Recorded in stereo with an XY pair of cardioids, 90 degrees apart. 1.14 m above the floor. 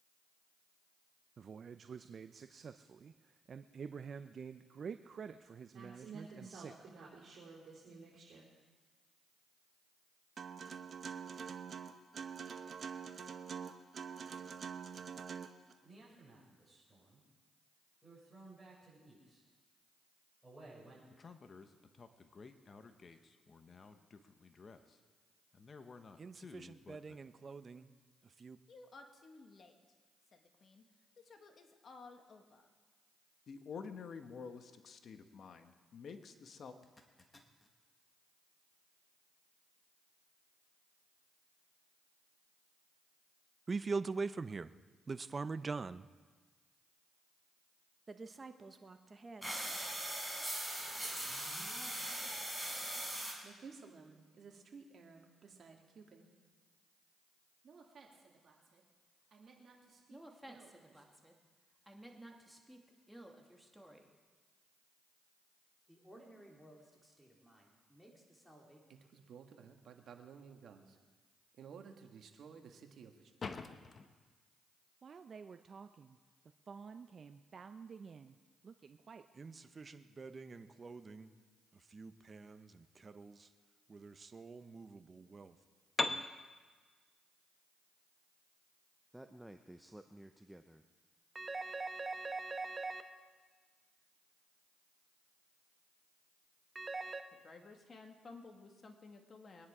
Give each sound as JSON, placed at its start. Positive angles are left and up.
{"t": 1.4, "sound": "a man speaking", "azimuth_deg": -50, "distance_m": 0.5}
{"t": 5.7, "sound": "a woman speaking", "azimuth_deg": -60, "distance_m": 4.0}
{"t": 10.4, "sound": "a guitar", "azimuth_deg": -50, "distance_m": 1.0}
{"t": 15.8, "sound": "a man speaking", "azimuth_deg": -15, "distance_m": 6.5}
{"t": 21.1, "sound": "a man speaking", "azimuth_deg": 40, "distance_m": 1.0}
{"t": 26.2, "sound": "a man speaking", "azimuth_deg": -40, "distance_m": 0.7}
{"t": 28.7, "sound": "a woman speaking", "azimuth_deg": 50, "distance_m": 1.8}
{"t": 33.5, "sound": "a man speaking", "azimuth_deg": 60, "distance_m": 1.2}
{"t": 36.8, "sound": "a zipper", "azimuth_deg": 25, "distance_m": 1.6}
{"t": 43.7, "sound": "a man speaking", "azimuth_deg": -30, "distance_m": 0.5}
{"t": 48.1, "sound": "a woman speaking", "azimuth_deg": -30, "distance_m": 1.2}
{"t": 49.4, "sound": "breathing", "azimuth_deg": 0, "distance_m": 4.0}
{"t": 53.4, "sound": "a woman speaking", "azimuth_deg": -45, "distance_m": 2.5}
{"t": 57.6, "sound": "a woman speaking", "azimuth_deg": -50, "distance_m": 2.5}
{"t": 60.1, "sound": "a woman speaking", "azimuth_deg": 0, "distance_m": 2.5}
{"t": 65.9, "sound": "a man speaking", "azimuth_deg": 5, "distance_m": 3.5}
{"t": 68.9, "sound": "a man speaking", "azimuth_deg": -65, "distance_m": 1.7}
{"t": 73.4, "sound": "a door slam", "azimuth_deg": 40, "distance_m": 0.9}
{"t": 75.0, "sound": "a woman speaking", "azimuth_deg": -45, "distance_m": 0.6}
{"t": 79.3, "sound": "a man speaking", "azimuth_deg": -35, "distance_m": 1.0}
{"t": 86.0, "sound": "a piano", "azimuth_deg": 20, "distance_m": 0.7}
{"t": 89.1, "sound": "a man speaking", "azimuth_deg": -5, "distance_m": 0.7}
{"t": 91.3, "sound": "a phone ringing", "azimuth_deg": -25, "distance_m": 1.0}
{"t": 97.3, "sound": "a woman speaking", "azimuth_deg": 40, "distance_m": 2.0}